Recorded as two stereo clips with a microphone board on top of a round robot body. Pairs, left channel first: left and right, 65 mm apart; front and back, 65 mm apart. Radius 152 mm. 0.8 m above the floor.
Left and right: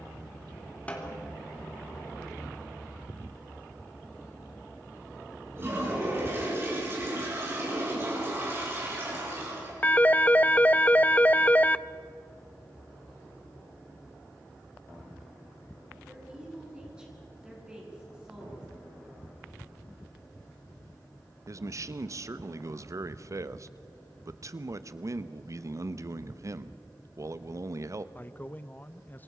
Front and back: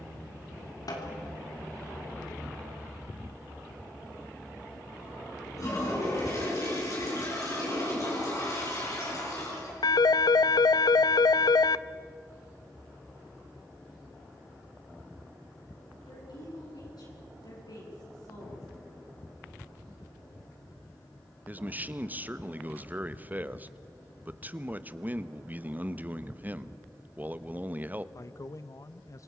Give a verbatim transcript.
His machine certainly goes very fast, but too much wind will be the undoing of him, while it will only help. By going on as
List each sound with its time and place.
0.9 s a snare drum: 20° left, 3.5 m
5.6 s a toilet flushing: 35° right, 8.5 m
9.8 s a phone ringing: 20° left, 0.5 m
16.1 s a woman speaking: 15° right, 9 m
21.5 s a man speaking: 120° right, 1.1 m
28.1 s a man speaking: 30° left, 0.9 m